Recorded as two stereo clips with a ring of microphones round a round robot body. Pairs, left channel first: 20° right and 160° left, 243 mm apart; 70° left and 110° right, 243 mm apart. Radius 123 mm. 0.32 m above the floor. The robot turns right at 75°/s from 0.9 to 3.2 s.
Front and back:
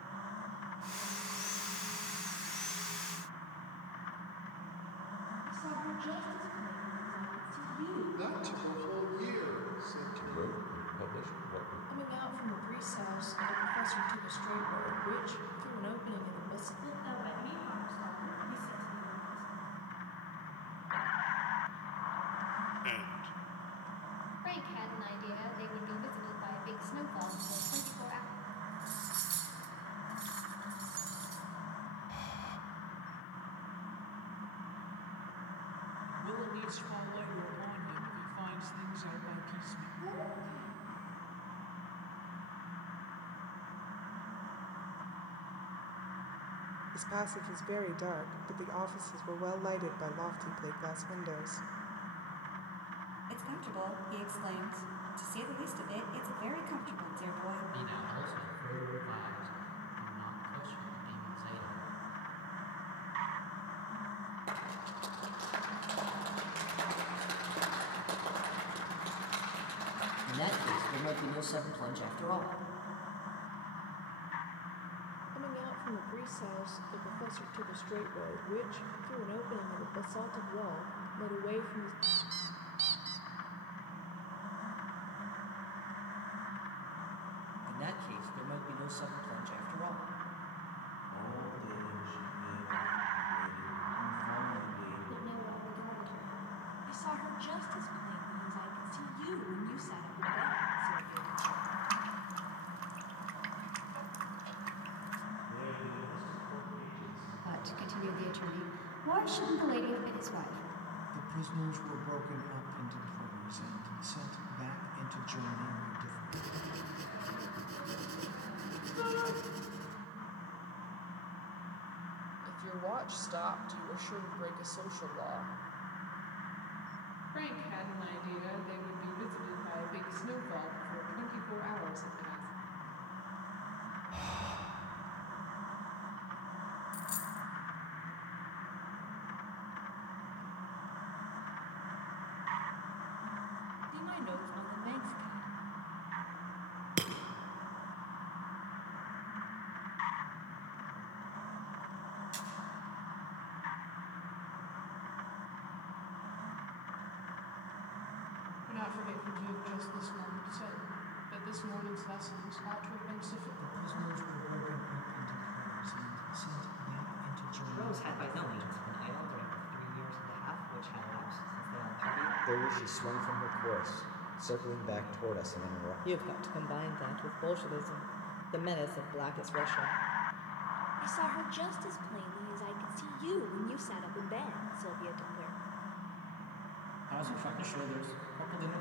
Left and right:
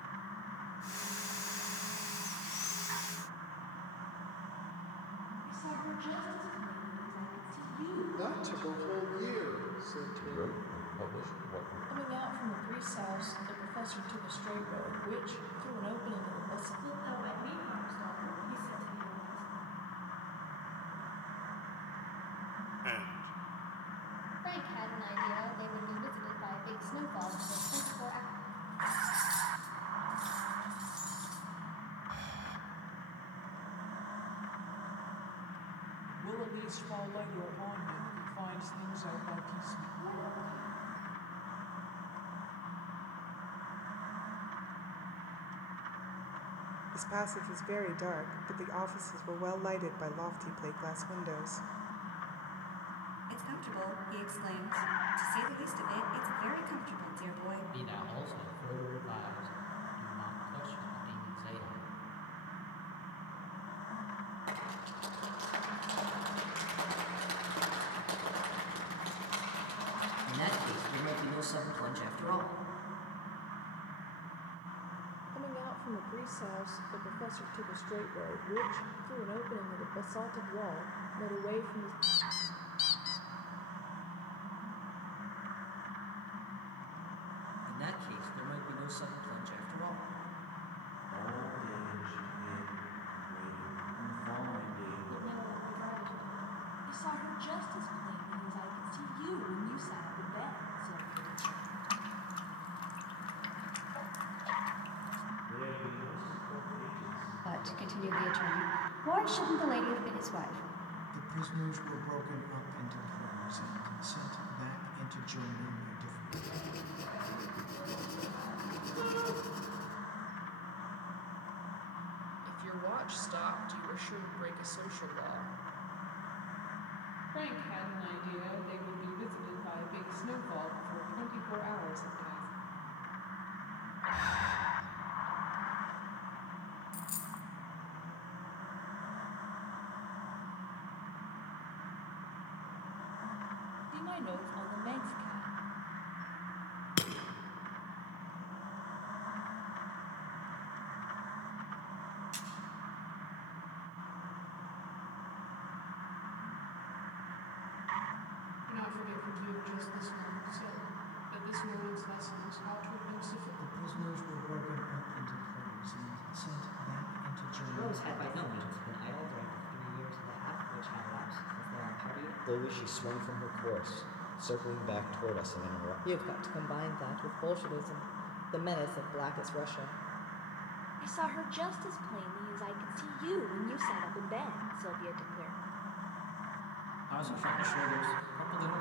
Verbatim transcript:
That took a whole year, said Tim. Wrote and published what? Coming out from the priest's house, the professor took a straight road, which, through an opening in the west. Split the wet meat harvest over, he said to the youngest. And? Frank had an idea they would be visited by a big snowfall for twenty-four hours. Will at least fall lighter upon him if he finds things out by piecemeal. This passage was very dark, but the offices were well lighted by lofty plate-glass windows. It's comfortable, he exclaimed. To say the least of it, it's very comfortable, dear boy. He now also further advised do not question the demon's ale. In that case, there might be no sudden plunge after all. Coming out from the priest's house, the professor took a straight road, which, through an opening in the basaltic wall, led away from the... In that case, there might be no sudden plunge after all. Old age, waited, and fallen day. But no, the garbage man. You saw her just as plainly as I could see you when you sat at the bed, said David. But, continued the attorney, why shouldn't the lady have been his wife? The prisoners were broken up into corners and sent back into Germany by different. If your watch stopped, you were sure to break a social law. Frank had an idea they would be visited by a big snowfall before twenty-four hours had passed. My nose on the next cat. Do not forget what you have just this moment said, that this morning's lessons ought to have been sufficient. The prisoners were broken up into corners and sent back into Germany. Rose had by no means been idle during the three years and a half which had elapsed since the land party. Slowly she swung from her course, circling back toward us and interrupted. You've got to combine that with Bolshevism, the menace of blackest Russia. I saw her just as plainly as I could see you when you sat up in bed, Sylvia declared. How's your front shoulders?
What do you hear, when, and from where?
5.5 s a woman speaking: 130° right, 8.5 m
8.2 s a woman speaking: 170° left, 6.5 m
10.2 s a man speaking: 5° right, 1.8 m
11.9 s a woman speaking: 50° right, 2.5 m
16.8 s a woman speaking: 65° right, 4.5 m
22.8 s a man speaking: 45° right, 0.9 m
24.4 s a woman speaking: 5° right, 2.5 m
27.2 s cutlery clinking: 160° left, 2 m
32.1 s breathing: 70° right, 0.9 m
36.1 s a woman speaking: 145° left, 2.5 m
40.0 s a child speaking: 125° right, 8 m
46.9 s a woman speaking: 170° right, 0.8 m
53.3 s a woman speaking: 135° right, 2.5 m
57.7 s a man speaking: 135° left, 3.5 m
64.5 s a clap: 145° right, 6.5 m
70.3 s a man speaking: 95° right, 3 m
75.3 s a woman speaking: straight ahead, 0.9 m
82.0 s a squeak: 100° left, 0.6 m
87.7 s a man speaking: 150° right, 2 m
91.1 s a man speaking: 5° left, 9.5 m
95.1 s a woman speaking: 95° right, 4 m
96.9 s a woman speaking: 5° right, 2.5 m
101.0 s a running tap: 135° left, 1.0 m
105.5 s a man speaking: 15° right, 6 m
107.5 s a woman speaking: 155° left, 2.5 m
111.1 s a man speaking: 145° right, 3 m
116.3 s writing: 120° left, 1.8 m
119.0 s a shout: 50° right, 3.5 m
122.4 s a woman speaking: 130° right, 1.3 m
127.3 s a woman speaking: 5° left, 2.5 m
134.1 s breathing: 115° right, 7 m
136.9 s a dropped coin: 10° left, 1.2 m
143.9 s a woman speaking: 175° right, 1.6 m
147.0 s breaking glass: 95° left, 1.7 m
152.3 s a camera shutter: 170° right, 3 m
158.7 s a woman speaking: 115° right, 3 m
163.6 s a man speaking: 150° left, 5 m
167.7 s a man speaking: 5° right, 3 m
172.5 s a man speaking: 35° left, 1.6 m
176.1 s a woman speaking: 15° left, 0.9 m
181.0 s a woman speaking: 30° right, 1.1 m
187.1 s a man speaking: 105° left, 2 m